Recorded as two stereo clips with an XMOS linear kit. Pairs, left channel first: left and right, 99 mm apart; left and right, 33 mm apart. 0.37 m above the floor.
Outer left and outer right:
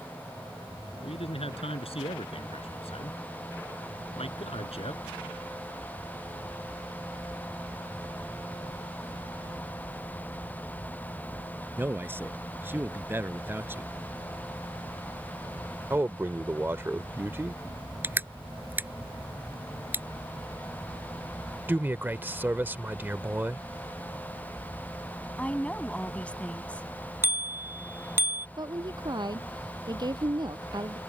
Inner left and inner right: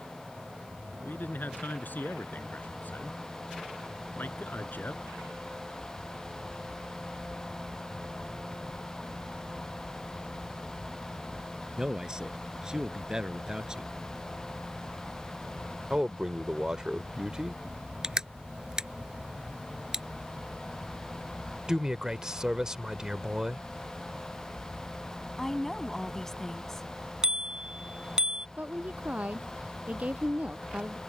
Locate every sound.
1.0 s a man speaking: 80° left
11.8 s a man speaking: 20° right (ahead or behind)
15.9 s a man speaking: 25° right (ahead or behind)
18.0 s crushing: 20° right (ahead or behind)
21.7 s a man speaking: 20° right (ahead or behind)
25.4 s a woman speaking: 15° left (ahead or behind)
27.2 s a bicycle bell: 25° right (ahead or behind)
28.6 s a woman speaking: 45° right (ahead or behind)